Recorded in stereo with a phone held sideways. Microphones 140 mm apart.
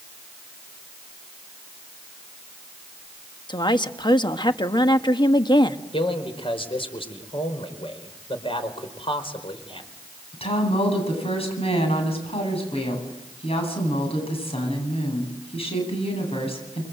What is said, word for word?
So I suppose I'll have to run after him again. Feeling because this was the only way the battle could possibly end. Tom molded the first man on his potter's wheel. He also molded the sun and moon. He shaped the universe and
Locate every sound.
3.5 s a woman speaking: 35° left (ahead or behind), 1.2 m
5.9 s a man speaking: 40° left (ahead or behind), 4.5 m
10.3 s a woman speaking: 45° left (ahead or behind), 9.5 m